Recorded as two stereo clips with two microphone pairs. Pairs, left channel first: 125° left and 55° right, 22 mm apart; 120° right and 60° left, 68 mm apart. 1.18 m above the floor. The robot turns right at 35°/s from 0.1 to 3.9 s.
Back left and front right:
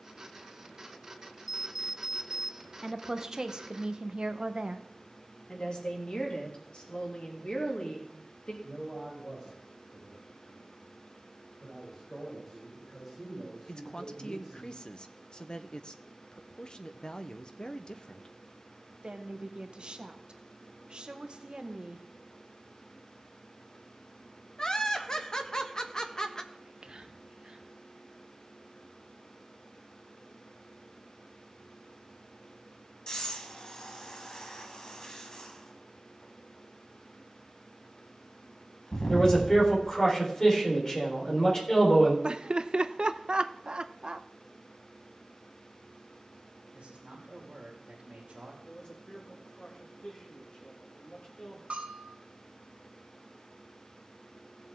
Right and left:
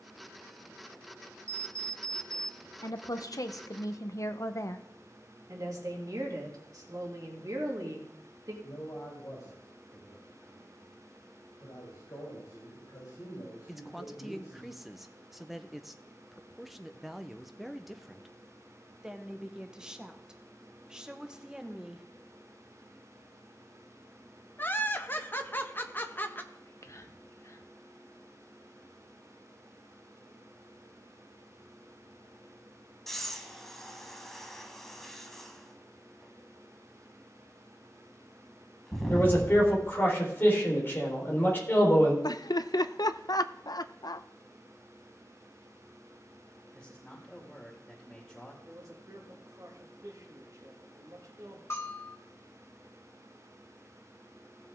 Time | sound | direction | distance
1.5 | an alarm clock | 95° right | 0.6 m
2.8 | a woman speaking | 130° right | 0.8 m
5.5 | a woman speaking | 85° left | 2.5 m
8.6 | a man speaking | 155° right | 5 m
13.7 | a man speaking | 150° left | 0.7 m
19.0 | a woman speaking | 20° right | 1.1 m
24.6 | laughter | 175° right | 1.1 m
26.5 | whispering | 85° right | 0.9 m
33.1 | breathing | 155° left | 1.4 m
39.1 | a man speaking | 175° right | 4 m
42.2 | laughter | 100° right | 0.5 m
46.7 | a man speaking | 35° right | 2 m
48.6 | a man speaking | 95° left | 1.5 m
51.7 | a bell | 70° right | 1.4 m